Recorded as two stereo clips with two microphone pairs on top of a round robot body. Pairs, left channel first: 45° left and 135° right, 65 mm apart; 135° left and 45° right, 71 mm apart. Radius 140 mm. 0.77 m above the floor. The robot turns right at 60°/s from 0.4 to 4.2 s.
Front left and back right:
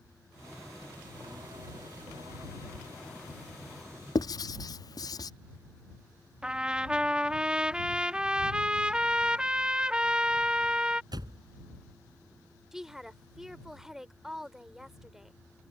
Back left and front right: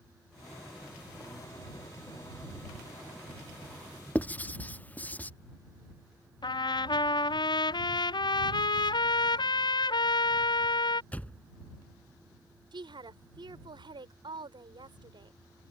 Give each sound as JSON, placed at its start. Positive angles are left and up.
{"t": 4.2, "sound": "writing", "azimuth_deg": 65}
{"t": 6.4, "sound": "a trumpet", "azimuth_deg": 145}
{"t": 11.1, "sound": "a door slam", "azimuth_deg": -155}
{"t": 12.7, "sound": "a woman speaking", "azimuth_deg": -55}